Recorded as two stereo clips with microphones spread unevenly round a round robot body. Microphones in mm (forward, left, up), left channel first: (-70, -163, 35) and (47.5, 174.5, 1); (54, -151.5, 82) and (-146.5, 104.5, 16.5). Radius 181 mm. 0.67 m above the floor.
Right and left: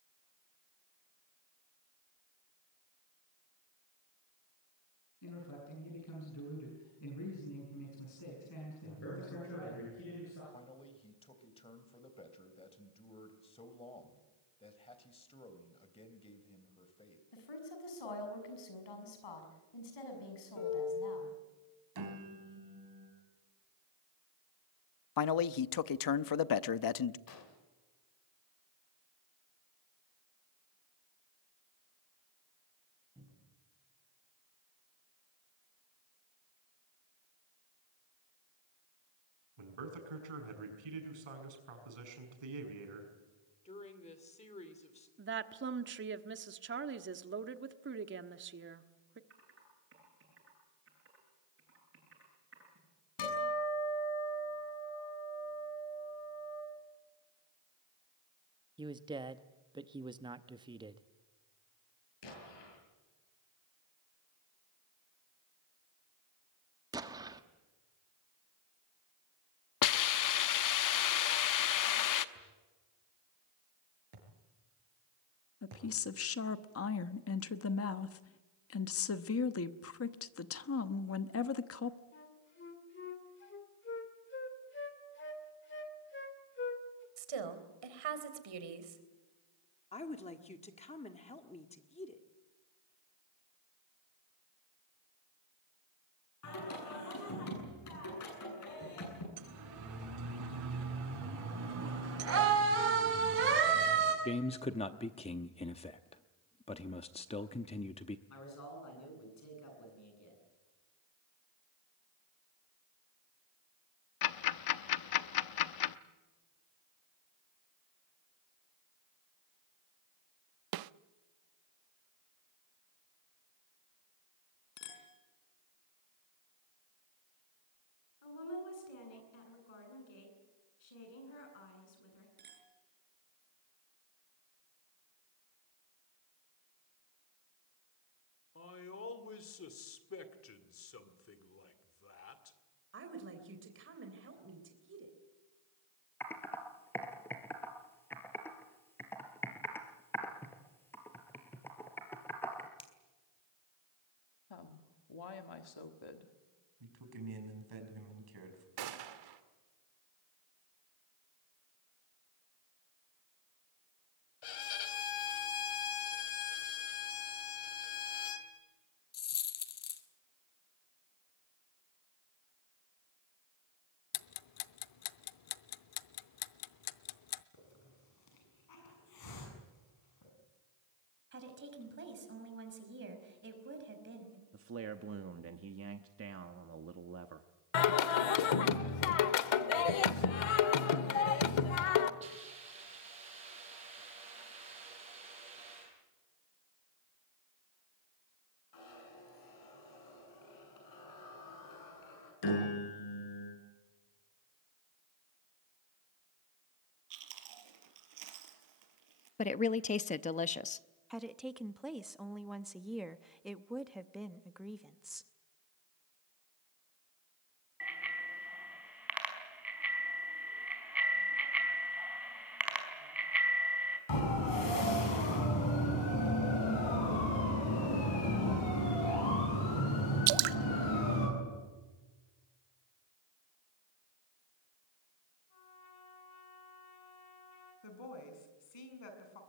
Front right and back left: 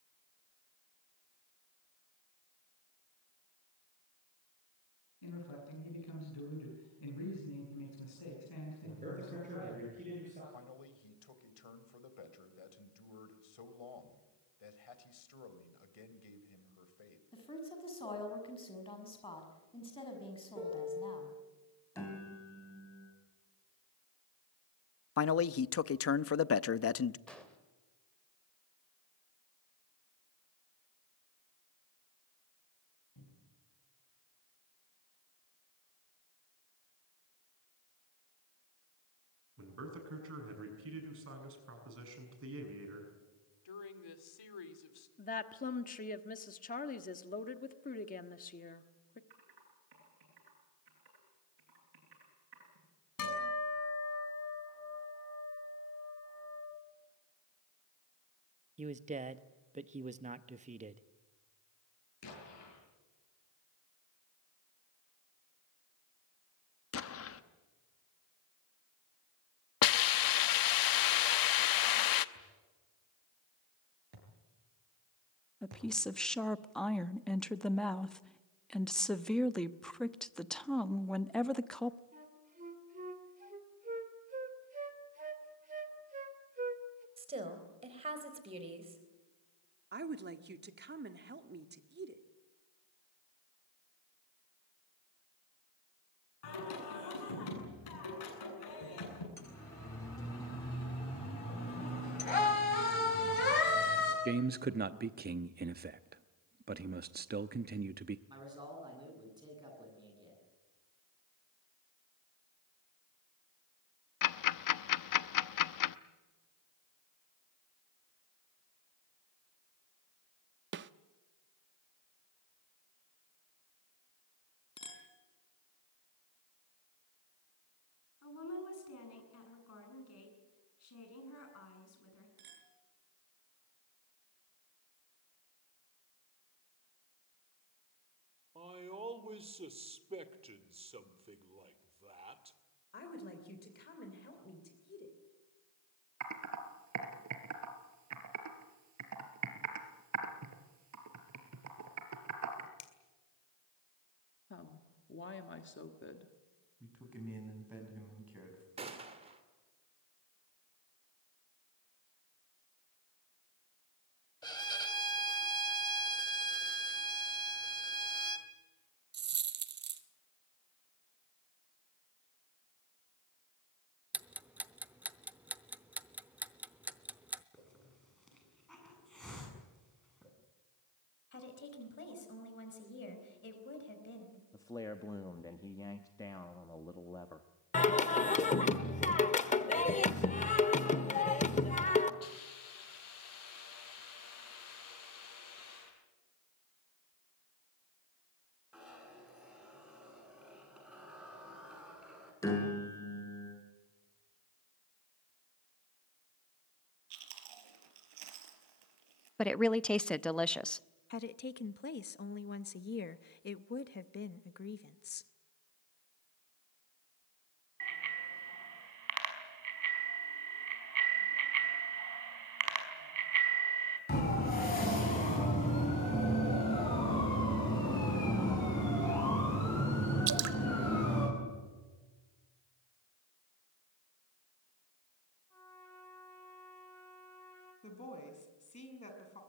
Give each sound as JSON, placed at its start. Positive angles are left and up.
{"t": 5.2, "sound": "a man speaking", "azimuth_deg": -65, "distance_m": 8.0}
{"t": 8.8, "sound": "a man speaking", "azimuth_deg": -165, "distance_m": 10.0}
{"t": 10.5, "sound": "a man speaking", "azimuth_deg": -35, "distance_m": 3.0}
{"t": 17.3, "sound": "a woman speaking", "azimuth_deg": -130, "distance_m": 6.0}
{"t": 20.6, "sound": "a piano", "azimuth_deg": -155, "distance_m": 5.5}
{"t": 21.9, "sound": "a piano", "azimuth_deg": 30, "distance_m": 3.5}
{"t": 25.2, "sound": "a man speaking", "azimuth_deg": -100, "distance_m": 0.7}
{"t": 27.3, "sound": "an explosion", "azimuth_deg": -140, "distance_m": 3.0}
{"t": 33.1, "sound": "a cupboard door", "azimuth_deg": -10, "distance_m": 5.5}
{"t": 39.6, "sound": "a man speaking", "azimuth_deg": 75, "distance_m": 6.0}
{"t": 43.6, "sound": "a woman speaking", "azimuth_deg": -35, "distance_m": 2.5}
{"t": 45.2, "sound": "a woman speaking", "azimuth_deg": 20, "distance_m": 1.2}
{"t": 49.3, "sound": "typing on a keyboard", "azimuth_deg": 130, "distance_m": 10.0}
{"t": 53.2, "sound": "a guitar", "azimuth_deg": -80, "distance_m": 7.5}
{"t": 58.8, "sound": "a man speaking", "azimuth_deg": 130, "distance_m": 0.9}
{"t": 62.2, "sound": "an explosion", "azimuth_deg": -90, "distance_m": 9.0}
{"t": 66.9, "sound": "an explosion", "azimuth_deg": 0, "distance_m": 1.3}
{"t": 69.8, "sound": "a hiss", "azimuth_deg": -70, "distance_m": 0.9}
{"t": 72.3, "sound": "a thud", "azimuth_deg": 105, "distance_m": 6.0}
{"t": 75.6, "sound": "a woman speaking", "azimuth_deg": -150, "distance_m": 1.1}
{"t": 82.1, "sound": "a flute", "azimuth_deg": -170, "distance_m": 3.0}
{"t": 87.2, "sound": "a woman speaking", "azimuth_deg": 55, "distance_m": 3.5}
{"t": 89.9, "sound": "a woman speaking", "azimuth_deg": 175, "distance_m": 1.7}
{"t": 96.4, "sound": "singing", "azimuth_deg": -65, "distance_m": 9.0}
{"t": 99.4, "sound": "a siren", "azimuth_deg": 35, "distance_m": 9.0}
{"t": 104.2, "sound": "a man speaking", "azimuth_deg": 175, "distance_m": 0.8}
{"t": 108.3, "sound": "a man speaking", "azimuth_deg": -155, "distance_m": 9.5}
{"t": 114.2, "sound": "ticking", "azimuth_deg": -80, "distance_m": 0.9}
{"t": 120.7, "sound": "a snare drum", "azimuth_deg": 80, "distance_m": 0.5}
{"t": 124.8, "sound": "a clink", "azimuth_deg": -125, "distance_m": 4.5}
{"t": 128.2, "sound": "a woman speaking", "azimuth_deg": -95, "distance_m": 8.5}
{"t": 132.4, "sound": "a clink", "azimuth_deg": 135, "distance_m": 6.5}
{"t": 138.6, "sound": "a man speaking", "azimuth_deg": -165, "distance_m": 2.0}
{"t": 142.9, "sound": "a woman speaking", "azimuth_deg": 15, "distance_m": 3.0}
{"t": 146.2, "sound": "typing on a keyboard", "azimuth_deg": 170, "distance_m": 2.5}
{"t": 152.8, "sound": "a finger snap", "azimuth_deg": -30, "distance_m": 3.0}
{"t": 154.5, "sound": "a woman speaking", "azimuth_deg": -110, "distance_m": 1.8}
{"t": 156.8, "sound": "a man speaking", "azimuth_deg": 45, "distance_m": 5.0}
{"t": 158.8, "sound": "a gunshot", "azimuth_deg": 60, "distance_m": 2.0}
{"t": 164.4, "sound": "a violin", "azimuth_deg": -130, "distance_m": 2.5}
{"t": 169.1, "sound": "a dropped coin", "azimuth_deg": -170, "distance_m": 1.7}
{"t": 174.1, "sound": "ticking", "azimuth_deg": -145, "distance_m": 0.8}
{"t": 177.5, "sound": "a hiss", "azimuth_deg": -140, "distance_m": 7.5}
{"t": 181.3, "sound": "a woman speaking", "azimuth_deg": 10, "distance_m": 5.5}
{"t": 184.5, "sound": "a man speaking", "azimuth_deg": 35, "distance_m": 0.9}
{"t": 187.7, "sound": "singing", "azimuth_deg": -120, "distance_m": 1.1}
{"t": 192.2, "sound": "a hiss", "azimuth_deg": 0, "distance_m": 6.5}
{"t": 198.7, "sound": "a zipper", "azimuth_deg": -145, "distance_m": 8.0}
{"t": 202.4, "sound": "a piano", "azimuth_deg": -135, "distance_m": 7.0}
{"t": 207.1, "sound": "chewing", "azimuth_deg": 110, "distance_m": 3.0}
{"t": 209.4, "sound": "a woman speaking", "azimuth_deg": -160, "distance_m": 0.5}
{"t": 211.1, "sound": "a woman speaking", "azimuth_deg": -5, "distance_m": 0.8}
{"t": 217.8, "sound": "a bicycle bell", "azimuth_deg": 155, "distance_m": 4.5}
{"t": 224.1, "sound": "a siren", "azimuth_deg": -115, "distance_m": 8.5}
{"t": 230.3, "sound": "dripping", "azimuth_deg": 80, "distance_m": 0.6}
{"t": 235.5, "sound": "a trumpet", "azimuth_deg": -135, "distance_m": 8.5}
{"t": 237.8, "sound": "a woman speaking", "azimuth_deg": -120, "distance_m": 6.0}